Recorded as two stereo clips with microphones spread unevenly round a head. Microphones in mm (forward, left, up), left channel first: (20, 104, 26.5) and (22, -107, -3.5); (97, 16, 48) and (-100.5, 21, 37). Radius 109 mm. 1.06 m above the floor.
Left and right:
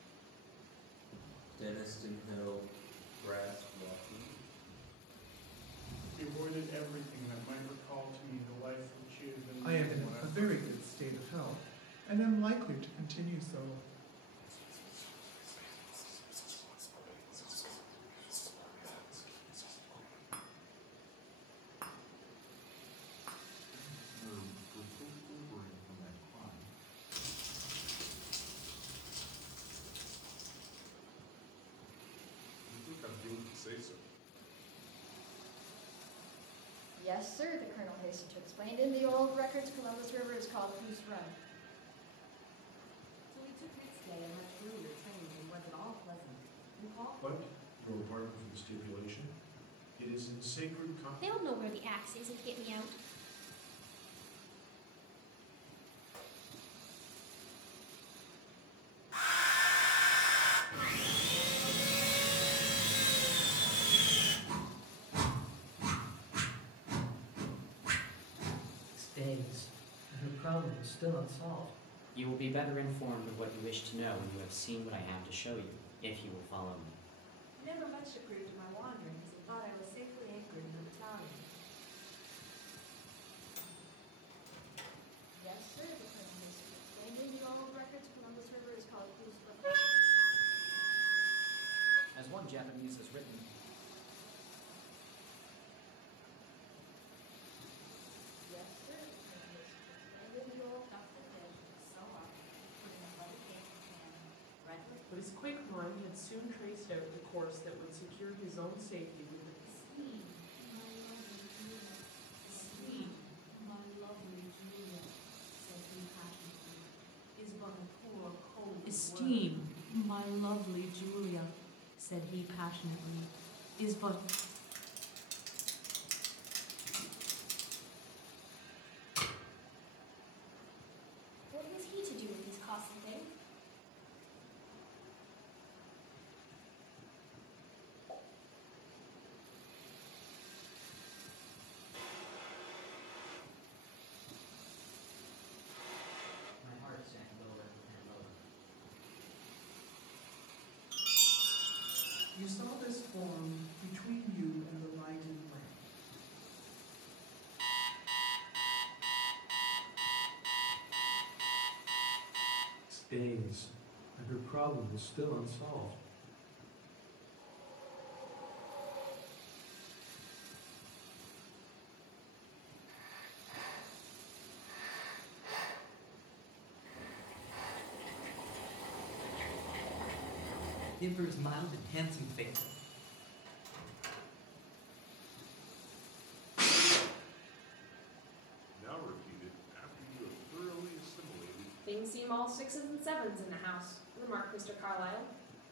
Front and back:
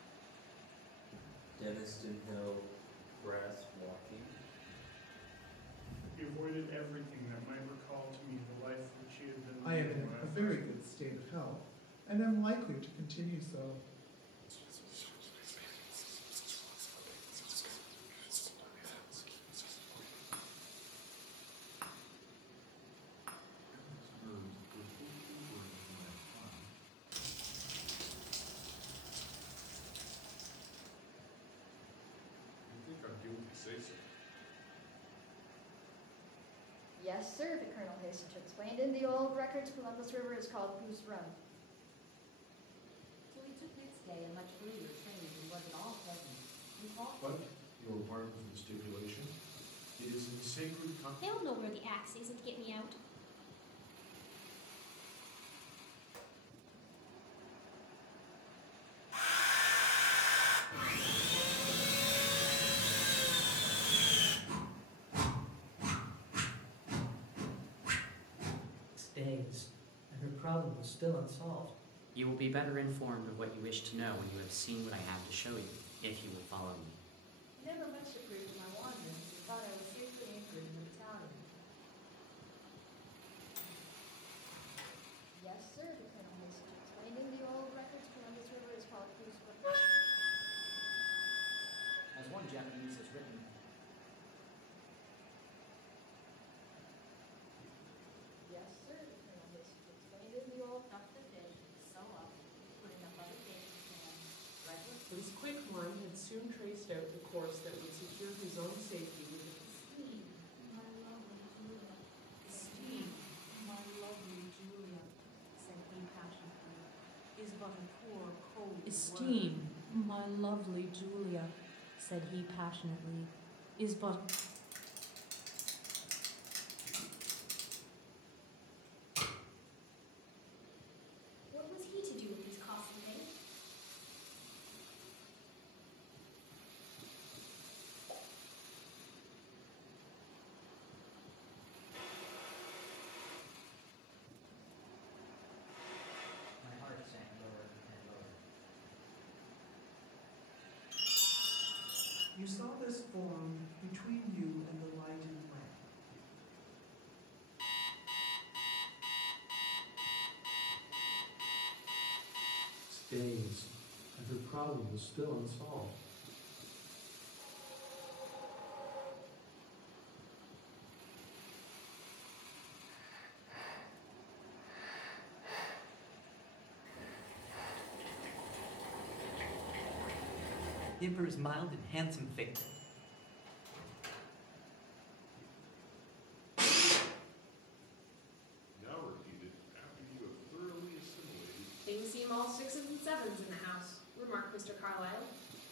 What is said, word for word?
Denniston Hill grass walking. You avoided everything that might recall to me the life which you have been. I am in a very good state of health, and am likely to continue so. Say so. Yes, sir, the Colonel hastened to explain. In the old records, Columbus River is called Goose Run. So we took next day a much earlier train and was at all pleasant. But no part from the stipulation. It is in sacred con- They'll know where the axe is and get me out. Days, and her problem is still unsolved. You will be better informed of what you wish to know when you have seen what I have to show you, if you will follow me. Never much approved of my wanderings and thought I was safely anchored in the battalion. Yes, sir, the Colonel is explaining in all records Columbus River is called Goose Run. As one Japanese has written, yes, sir. The old duffel fish so often, putting up other things. With his quick mind, he had soon traced out the course that would secure his own safety with it. Steve, my lovely Julia. Steve, my lovely Julia, said he passionately, is but a poor, cold Esteem, word. My lovely Julia, said he passionately, is but... You saw this form between you and the lighted lamp. Days, and her problem is still unsolved. The Emperor's mild and handsome face. Now repeated after you have thoroughly assimilated. Things seem all sixes and sevens in the house, remarked Mister Carlyle.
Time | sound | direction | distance
1.1 | footsteps | 40° left | 1.1 m
6.2 | a man speaking | 145° left | 1.5 m
9.6 | a woman speaking | 70° right | 1.0 m
14.5 | whispering | 170° left | 0.6 m
20.3 | a chime | 170° right | 0.6 m
23.7 | a man speaking | 175° left | 0.8 m
27.1 | crumpling | 125° left | 0.8 m
32.6 | a man speaking | 20° right | 1.0 m
37.0 | a woman speaking | 100° right | 0.8 m
43.3 | a woman speaking | 120° left | 1.7 m
47.2 | a man speaking | 90° left | 1.9 m
51.2 | a woman speaking | 60° right | 0.5 m
56.1 | a gunshot | 170° left | 1.3 m
59.1 | a hair dryer | 55° left | 0.7 m
60.7 | sawing | 55° left | 1.1 m
64.5 | a whoosh | 135° right | 0.7 m
69.0 | a man speaking | 125° left | 1.2 m
72.2 | a man speaking | 155° left | 0.7 m
77.6 | a woman speaking | 105° right | 1.0 m
83.6 | a microwave | 30° left | 0.6 m
85.3 | a woman speaking | 70° left | 0.8 m
89.6 | a flute | 55° right | 0.9 m
92.1 | a man speaking | 95° right | 0.6 m
98.4 | a woman speaking | 115° left | 1.2 m
100.9 | a woman speaking | 85° left | 1.5 m
105.1 | a woman speaking | 120° left | 1.3 m
109.6 | a woman speaking | 105° left | 2 m
112.4 | a woman speaking | 90° left | 1.1 m
118.9 | a woman speaking | 115° left | 0.6 m
124.3 | crushing | 135° right | 0.9 m
126.8 | tape being pulled | 115° left | 1.2 m
131.5 | a woman speaking | 25° right | 0.9 m
138.1 | a pop | 150° left | 1.6 m
141.9 | a drawer | 65° left | 0.8 m
146.6 | a man speaking | 75° left | 1.6 m
150.9 | a chime | 100° right | 1.6 m
152.3 | a woman speaking | 130° left | 1.8 m
157.6 | an alarm clock | 50° right | 0.6 m
162.9 | a man speaking | 115° left | 1.7 m
167.4 | a whoosh | 95° left | 0.6 m
172.9 | breathing | 95° right | 0.7 m
176.8 | boiling | 145° left | 2.0 m
181.0 | a man speaking | 90° left | 0.8 m
182.6 | a microwave | 100° right | 1.0 m
186.6 | a drill | 125° left | 2.0 m
188.7 | a man speaking | 10° right | 0.8 m
191.9 | a woman speaking | 10° left | 1.0 m